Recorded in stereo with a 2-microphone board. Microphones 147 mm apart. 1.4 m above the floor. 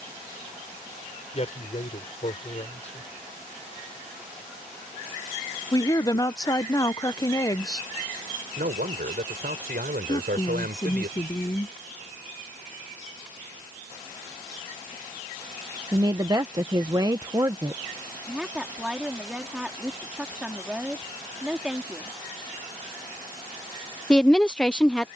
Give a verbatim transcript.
yet he waited for her answer. We hear them outside now, cracking eggs. No wonder that the South Sea Islanders are so amphibious. He made the best of his way towards it. To have that blighter and the red hot whiskey trucks on the road? No thank you. The administration had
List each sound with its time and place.
1.3 s a man speaking: 45° left (ahead or behind)
5.7 s a woman speaking: 25° left (ahead or behind)
8.6 s a man speaking: 85° right
10.1 s a woman speaking: 25° left (ahead or behind)
15.9 s a woman speaking: 25° right (ahead or behind)
18.3 s a woman speaking: 5° right (ahead or behind)
24.1 s a woman speaking: 5° left (ahead or behind)